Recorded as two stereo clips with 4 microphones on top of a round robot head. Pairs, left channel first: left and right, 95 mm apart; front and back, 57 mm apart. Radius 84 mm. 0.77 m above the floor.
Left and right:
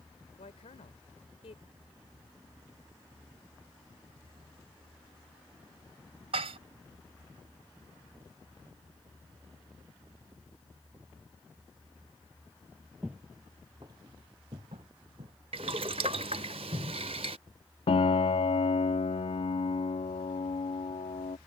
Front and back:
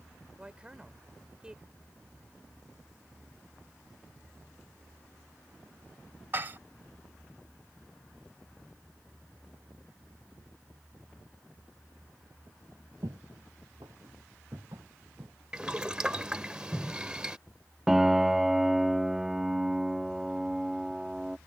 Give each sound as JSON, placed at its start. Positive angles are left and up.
{"t": 0.4, "sound": "a woman speaking", "azimuth_deg": 110}
{"t": 6.3, "sound": "dishes clattering", "azimuth_deg": -115}
{"t": 13.0, "sound": "footsteps", "azimuth_deg": -175}
{"t": 15.5, "sound": "boiling", "azimuth_deg": -100}
{"t": 17.9, "sound": "a piano", "azimuth_deg": 100}